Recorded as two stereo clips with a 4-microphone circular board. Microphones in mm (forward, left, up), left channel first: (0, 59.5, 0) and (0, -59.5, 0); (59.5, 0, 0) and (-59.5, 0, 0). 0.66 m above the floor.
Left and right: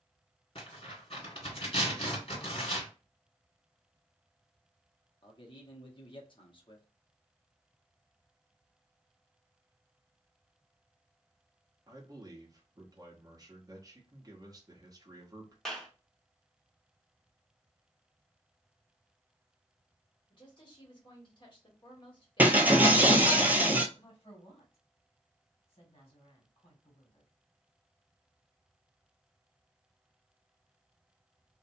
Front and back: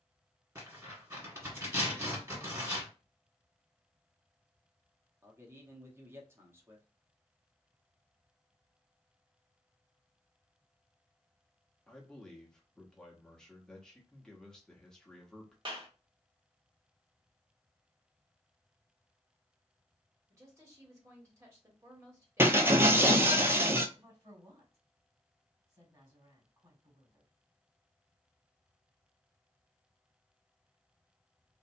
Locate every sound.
0.6 s tearing paper: 120° left, 1.9 m
5.2 s a man speaking: 115° left, 0.9 m
11.9 s a man speaking: 80° right, 0.9 m
15.7 s a clap: 175° left, 1.1 m
20.3 s a woman speaking: 120° left, 1.7 m
22.4 s breaking glass: 145° right, 0.6 m
23.9 s a woman speaking: 120° left, 1.8 m